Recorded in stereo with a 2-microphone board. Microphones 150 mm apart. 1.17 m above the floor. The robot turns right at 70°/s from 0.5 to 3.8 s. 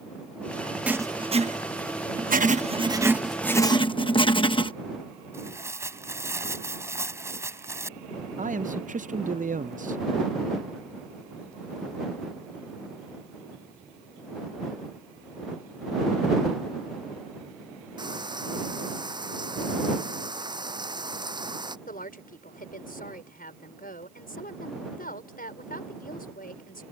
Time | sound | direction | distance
0.9 | writing | 170° right | ?
5.3 | tearing paper | 20° right (ahead or behind) | ?
8.4 | a man speaking | 60° right (ahead or behind) | ?
18.0 | frying | 30° right (ahead or behind) | ?
21.9 | a woman speaking | 75° left (ahead or behind) | ?